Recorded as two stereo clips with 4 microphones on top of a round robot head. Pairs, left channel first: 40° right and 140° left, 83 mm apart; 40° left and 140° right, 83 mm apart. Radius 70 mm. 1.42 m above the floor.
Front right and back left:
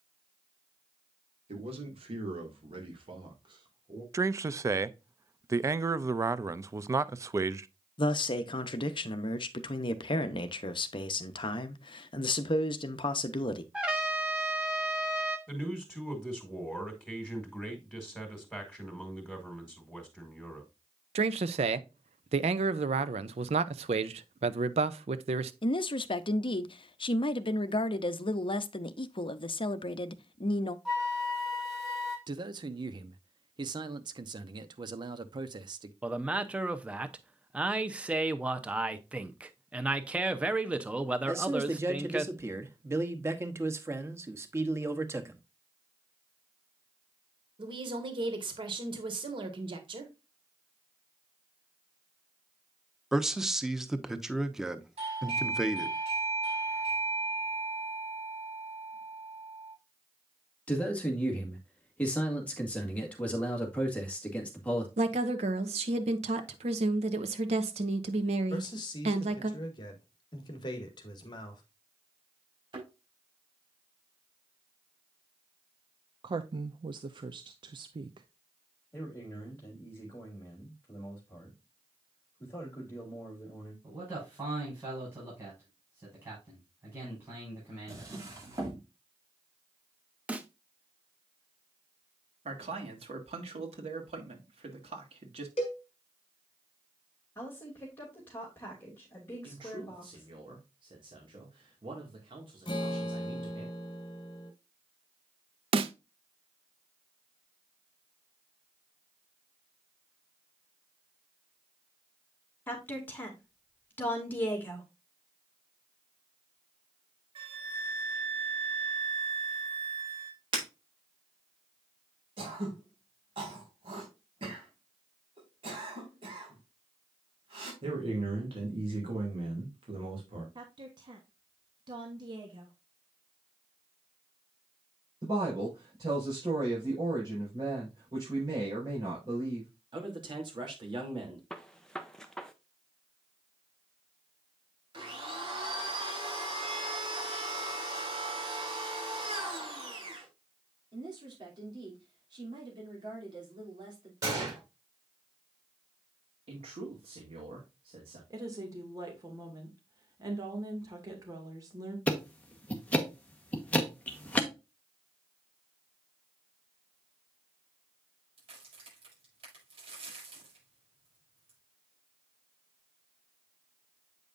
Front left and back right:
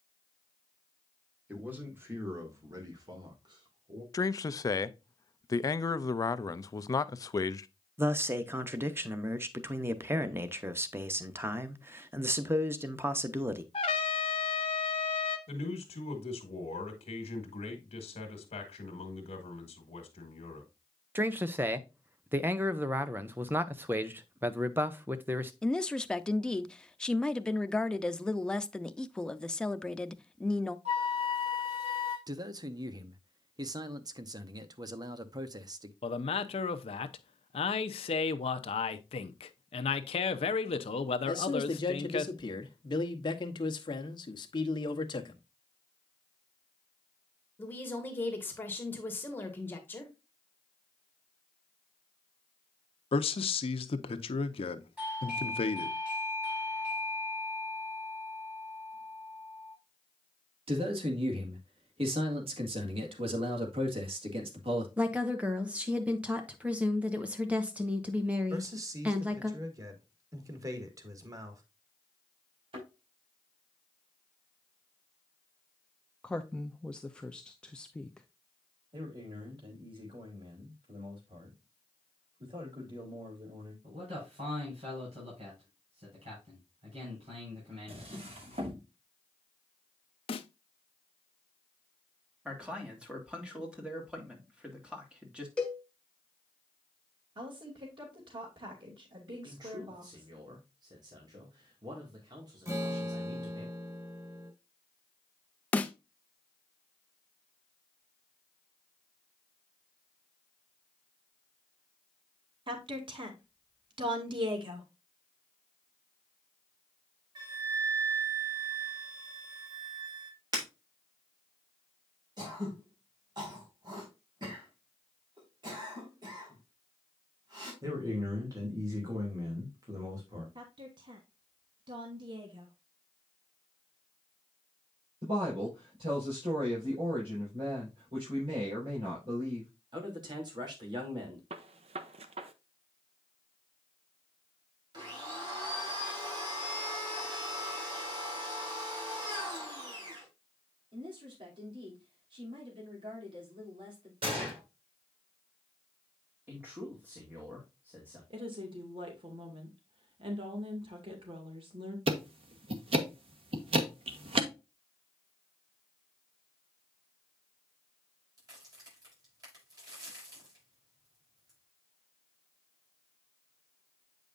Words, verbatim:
It wasn't fear of Reddy Fox. Strange to say, the anger of the Radharans was not assuaged. Thus, a contradiction emerged between the apparent nature of space and time and the supposed impossibility. The news, too, of this war occasioned great dissatisfaction among the governments of Western Europe. Strange to say, the anger of the Radharans was not assuaged by the rebuff which they received. In this respect, indeed, she might have been regarded as little less than the equal of the celebrated Nino. To those who knew him, his silence concerning it was allowed a protest. For the matter of that, I say what I think, and I care very little whether as others think... As soon as the judge had disappeared, Billy beckoned to his friends, who speedily overtook him. Louise only gave expression to a similar conjecture. Ursus seized the pitcher again and conveyed it. To those who knew him, his silence concerning it was allowed a protest against the politics. Like other girls, she had been taught to presume that it was her destiny to be married. Ursus seized and the like pitcher a... again and conveyed it to his mouth. Carton was the first to speak. They were ignorant and easygoing men, for the most part, who thought a good deal more of their own... But what a fine fellow to look at, said the captain, again playing the commander. Our clients were punctual to their appointment, for the clock had just... Allison picked up the top package, a big In square truth, box. Signor, said Sancho, one of the council's expressions I mean to pay. Chapter ten. Don Diego. They were ignorant and easygoing men, for the most part. Chapter ten. Don Diego. The Bible tells the story of the origin of man, which we may or may not believe. Out of the tents rushed the young men. In this respect, indeed, she might have been regarded as little less than... In truth, Signor, said Sancho, it is a delightful moment, and all Nantucket dwellers learn...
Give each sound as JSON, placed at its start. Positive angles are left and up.
{"t": 1.5, "sound": "a man speaking", "azimuth_deg": 145, "distance_m": 2.0}
{"t": 4.1, "sound": "a man speaking", "azimuth_deg": 85, "distance_m": 0.5}
{"t": 8.0, "sound": "a man speaking", "azimuth_deg": -75, "distance_m": 0.8}
{"t": 13.7, "sound": "a trumpet", "azimuth_deg": 65, "distance_m": 0.9}
{"t": 15.5, "sound": "a man speaking", "azimuth_deg": 50, "distance_m": 1.6}
{"t": 21.1, "sound": "a man speaking", "azimuth_deg": 150, "distance_m": 0.5}
{"t": 25.6, "sound": "a woman speaking", "azimuth_deg": -40, "distance_m": 0.6}
{"t": 30.9, "sound": "a flute", "azimuth_deg": -130, "distance_m": 2.0}
{"t": 32.3, "sound": "a man speaking", "azimuth_deg": 175, "distance_m": 0.8}
{"t": 36.0, "sound": "a man speaking", "azimuth_deg": 60, "distance_m": 0.7}
{"t": 41.3, "sound": "a man speaking", "azimuth_deg": 80, "distance_m": 1.2}
{"t": 47.6, "sound": "a woman speaking", "azimuth_deg": 110, "distance_m": 1.7}
{"t": 53.1, "sound": "a man speaking", "azimuth_deg": 55, "distance_m": 0.9}
{"t": 55.0, "sound": "a doorbell", "azimuth_deg": 145, "distance_m": 4.0}
{"t": 60.7, "sound": "a man speaking", "azimuth_deg": -115, "distance_m": 1.6}
{"t": 65.0, "sound": "a woman speaking", "azimuth_deg": 145, "distance_m": 1.0}
{"t": 68.5, "sound": "a man speaking", "azimuth_deg": -85, "distance_m": 1.4}
{"t": 72.7, "sound": "a thud", "azimuth_deg": -175, "distance_m": 4.5}
{"t": 76.2, "sound": "a woman speaking", "azimuth_deg": 120, "distance_m": 0.6}
{"t": 78.9, "sound": "a man speaking", "azimuth_deg": -105, "distance_m": 3.0}
{"t": 83.8, "sound": "a man speaking", "azimuth_deg": -155, "distance_m": 5.5}
{"t": 87.9, "sound": "a drawer", "azimuth_deg": -160, "distance_m": 2.0}
{"t": 90.3, "sound": "a snare drum", "azimuth_deg": 65, "distance_m": 0.7}
{"t": 92.5, "sound": "a man speaking", "azimuth_deg": 140, "distance_m": 2.0}
{"t": 95.6, "sound": "a cowbell", "azimuth_deg": -35, "distance_m": 1.4}
{"t": 97.3, "sound": "a woman speaking", "azimuth_deg": -110, "distance_m": 3.0}
{"t": 99.4, "sound": "a man speaking", "azimuth_deg": 175, "distance_m": 2.0}
{"t": 102.7, "sound": "a guitar", "azimuth_deg": -80, "distance_m": 1.7}
{"t": 105.7, "sound": "a snare drum", "azimuth_deg": 115, "distance_m": 0.6}
{"t": 112.7, "sound": "a woman speaking", "azimuth_deg": -110, "distance_m": 2.5}
{"t": 117.3, "sound": "a flute", "azimuth_deg": 175, "distance_m": 2.5}
{"t": 120.5, "sound": "breaking glass", "azimuth_deg": 175, "distance_m": 4.0}
{"t": 122.4, "sound": "throat clearing", "azimuth_deg": 175, "distance_m": 4.0}
{"t": 127.8, "sound": "a man speaking", "azimuth_deg": 165, "distance_m": 2.5}
{"t": 130.6, "sound": "a woman speaking", "azimuth_deg": 180, "distance_m": 1.2}
{"t": 135.2, "sound": "a woman speaking", "azimuth_deg": -175, "distance_m": 4.5}
{"t": 139.9, "sound": "a man speaking", "azimuth_deg": 180, "distance_m": 3.0}
{"t": 141.5, "sound": "a gunshot", "azimuth_deg": -125, "distance_m": 0.6}
{"t": 144.9, "sound": "a blender", "azimuth_deg": 180, "distance_m": 3.5}
{"t": 150.9, "sound": "a woman speaking", "azimuth_deg": -175, "distance_m": 3.0}
{"t": 154.2, "sound": "a gunshot", "azimuth_deg": -165, "distance_m": 6.0}
{"t": 156.5, "sound": "a man speaking", "azimuth_deg": 150, "distance_m": 2.0}
{"t": 158.3, "sound": "a woman speaking", "azimuth_deg": -165, "distance_m": 2.0}
{"t": 162.1, "sound": "ticking", "azimuth_deg": -115, "distance_m": 1.2}
{"t": 168.4, "sound": "a crack", "azimuth_deg": 165, "distance_m": 6.0}